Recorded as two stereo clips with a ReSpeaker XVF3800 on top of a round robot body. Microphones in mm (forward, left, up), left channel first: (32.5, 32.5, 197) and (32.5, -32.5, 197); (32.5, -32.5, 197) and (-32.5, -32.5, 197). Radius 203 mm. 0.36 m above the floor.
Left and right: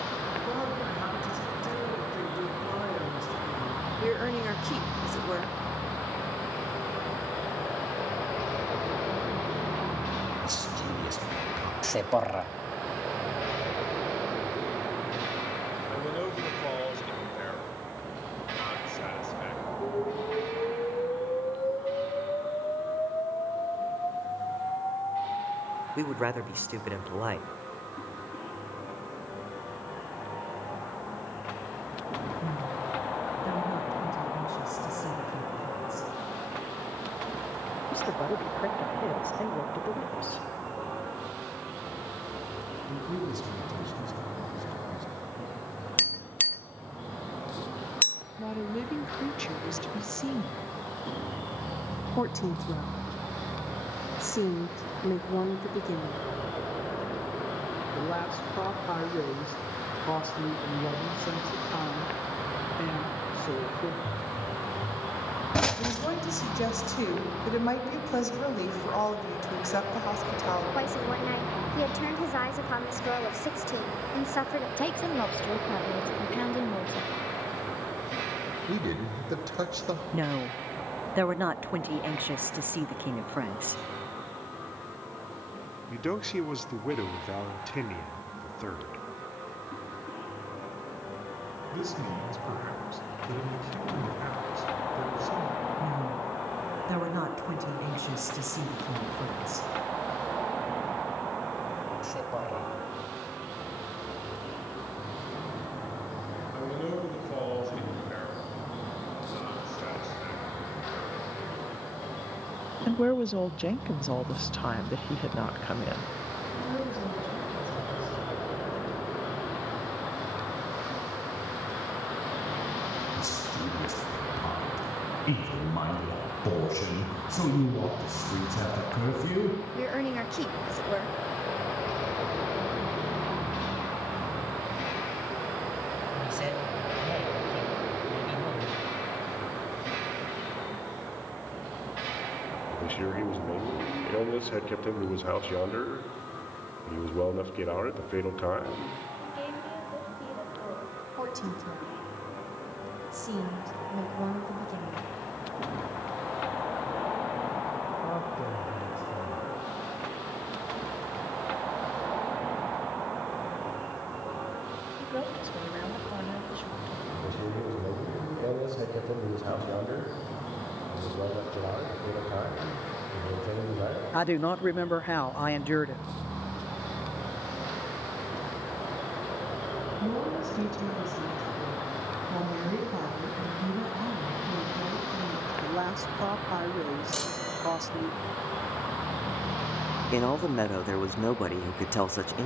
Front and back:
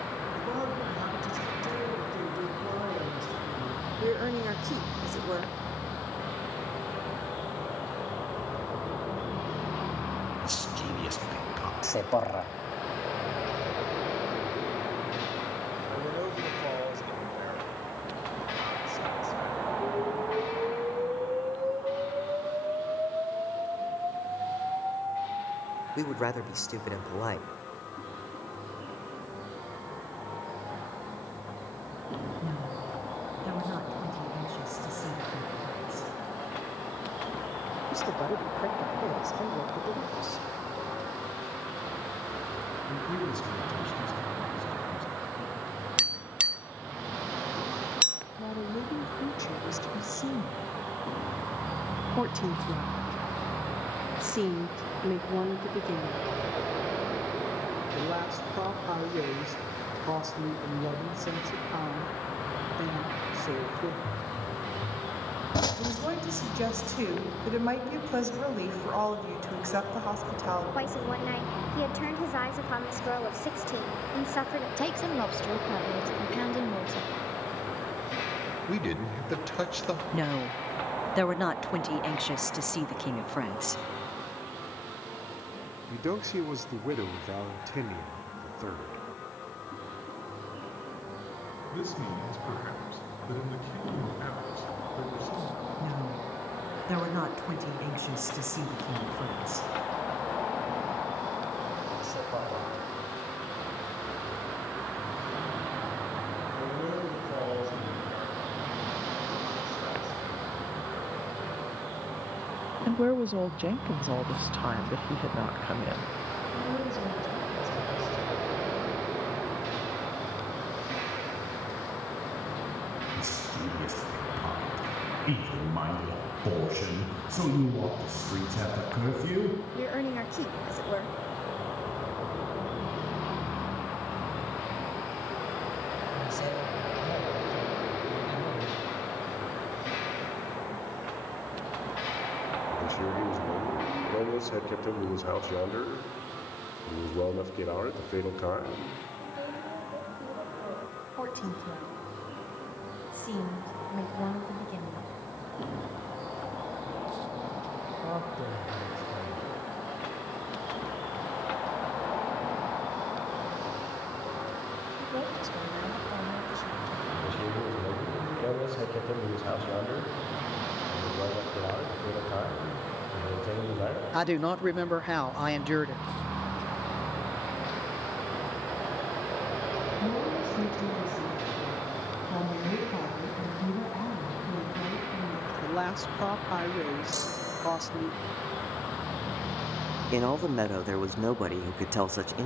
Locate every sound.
0.4 s a man speaking: 165° right, 6.5 m; by 3.8 s 170° right, 8.5 m
4.0 s a woman speaking: 175° right, 1.6 m
10.4 s a man speaking: 85° right, 7 m
11.8 s a man speaking: 5° left, 1.3 m
15.9 s a man speaking: 165° left, 2.5 m
19.8 s an explosion: 125° left, 3.5 m
26.0 s a man speaking: 35° right, 1.8 m
32.4 s a woman speaking: 135° left, 7 m
37.9 s a woman speaking: 20° left, 2.5 m
42.9 s a man speaking: 80° right, 5.5 m
46.0 s tapping: 120° left, 0.6 m
48.4 s a woman speaking: 10° left, 1.4 m
52.2 s a woman speaking: 105° left, 1.5 m
58.0 s a woman speaking: 155° left, 2 m
64.0 s a pop: 10° left, 1.0 m
65.8 s a woman speaking: 130° left, 3.5 m
70.8 s a woman speaking: 50° left, 1.9 m
74.8 s a woman speaking: 55° left, 1.2 m
78.7 s a man speaking: 90° right, 2 m
80.1 s a woman speaking: 80° right, 1.2 m
85.9 s a man speaking: 170° left, 1.4 m
91.7 s a man speaking: 60° right, 7.5 m
95.8 s a woman speaking: 130° right, 4.5 m
102.0 s a man speaking: 175° right, 2.5 m
106.5 s a man speaking: 175° left, 9 m
112.9 s a woman speaking: 145° left, 0.8 m
116.5 s a woman speaking: 160° right, 8 m
123.2 s a man speaking: 130° left, 5 m
129.8 s a woman speaking: 5° left, 1.5 m
136.2 s a man speaking: 15° right, 4.5 m
142.7 s a man speaking: 25° left, 2.5 m
149.2 s a woman speaking: 175° right, 3.5 m
151.2 s a woman speaking: 65° right, 4.5 m
158.0 s a man speaking: 140° left, 2.5 m
165.0 s a woman speaking: 160° right, 3 m
167.1 s a man speaking: 80° right, 4 m
174.1 s a man speaking: 100° left, 0.9 m
180.0 s a woman speaking: 60° right, 5 m
185.6 s a woman speaking: 90° right, 1.1 m
187.1 s a chime: 170° left, 1.5 m
190.1 s a man speaking: 135° left, 1.1 m